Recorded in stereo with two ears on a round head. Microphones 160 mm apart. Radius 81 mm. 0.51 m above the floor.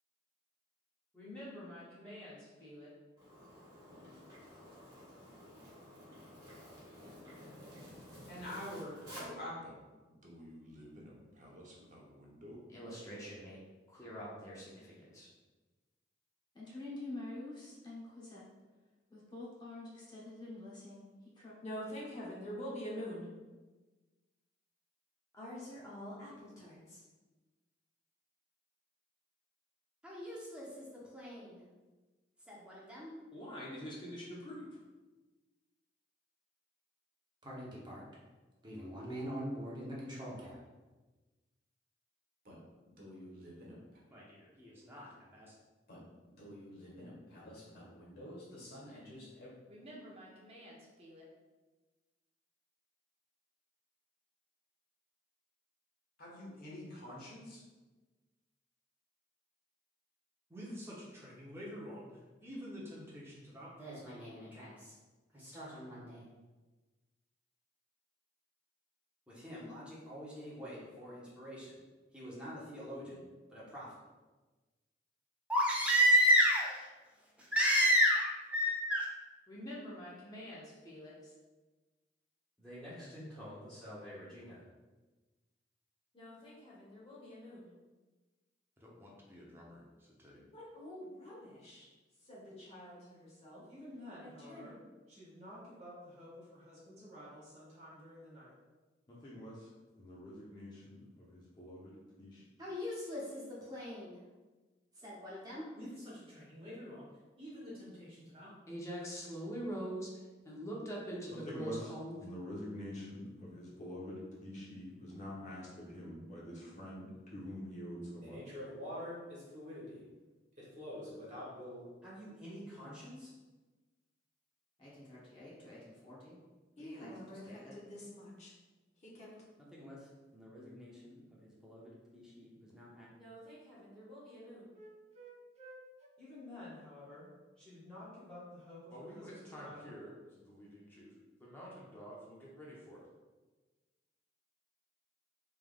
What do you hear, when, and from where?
1.1 s a woman speaking: 10° left (ahead or behind), 0.9 m; by 3.0 s 5° left (ahead or behind), 1.8 m
3.2 s a zipper: 20° right (ahead or behind), 1.5 m
8.3 s a woman speaking: 60° left (ahead or behind), 1.4 m
9.6 s a man speaking: 45° right (ahead or behind), 0.9 m
12.7 s a man speaking: 20° left (ahead or behind), 0.7 m
16.6 s a woman speaking: 25° left (ahead or behind), 1.1 m
21.6 s a woman speaking: 40° left (ahead or behind), 0.9 m
25.3 s a woman speaking: 15° left (ahead or behind), 0.9 m
30.0 s a woman speaking: 5° right (ahead or behind), 0.8 m
33.3 s a man speaking: 25° left (ahead or behind), 0.9 m
37.4 s a man speaking: 25° right (ahead or behind), 0.9 m
42.5 s a man speaking: 55° right (ahead or behind), 1.2 m
44.1 s a man speaking: 15° right (ahead or behind), 0.7 m
45.9 s a man speaking: 60° left (ahead or behind), 1.7 m
49.7 s a woman speaking: 35° right (ahead or behind), 0.8 m
56.2 s a man speaking: 55° left (ahead or behind), 1.3 m
60.5 s a man speaking: 15° right (ahead or behind), 1.0 m
63.8 s a woman speaking: 10° right (ahead or behind), 2.0 m
69.3 s a man speaking: 5° right (ahead or behind), 1.1 m
75.5 s a baby crying: 10° right (ahead or behind), 0.6 m
79.5 s a woman speaking: 20° left (ahead or behind), 0.7 m
82.6 s a man speaking: 5° left (ahead or behind), 0.9 m
86.1 s a woman speaking: 30° left (ahead or behind), 1.5 m
88.8 s a man speaking: 15° right (ahead or behind), 0.6 m
90.5 s a woman speaking: 35° left (ahead or behind), 1.7 m
93.7 s a woman speaking: 40° right (ahead or behind), 1.8 m
99.1 s a man speaking: 25° left (ahead or behind), 0.8 m
102.6 s a woman speaking: 20° right (ahead or behind), 1.2 m
105.7 s a man speaking: 35° right (ahead or behind), 1.8 m
108.7 s a woman speaking: 15° left (ahead or behind), 0.8 m
111.3 s a man speaking: 45° left (ahead or behind), 1.1 m
118.2 s a man speaking: 40° right (ahead or behind), 1.6 m
122.0 s a man speaking: 5° right (ahead or behind), 1.6 m
124.8 s a man speaking: 30° left (ahead or behind), 1.3 m
126.8 s a woman speaking: 40° left (ahead or behind), 1.0 m
129.6 s a man speaking: 5° right (ahead or behind), 0.7 m
133.2 s a woman speaking: centre (ahead or behind), 1.2 m
134.7 s a flute: 40° right (ahead or behind), 0.6 m
136.2 s a woman speaking: 5° left (ahead or behind), 1.4 m
138.9 s a man speaking: 10° left (ahead or behind), 0.9 m